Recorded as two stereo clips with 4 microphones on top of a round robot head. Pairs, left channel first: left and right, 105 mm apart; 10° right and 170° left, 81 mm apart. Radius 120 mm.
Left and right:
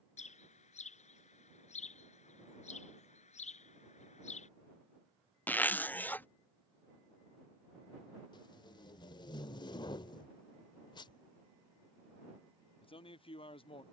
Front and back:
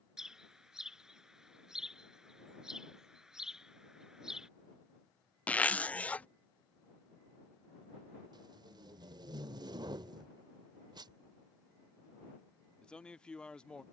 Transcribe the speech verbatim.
It's only a few hours more.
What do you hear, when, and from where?
0.2 s a bird: 90° left
5.5 s a zipper: 40° left
8.3 s tape being pulled: 140° left
12.8 s a man speaking: 70° left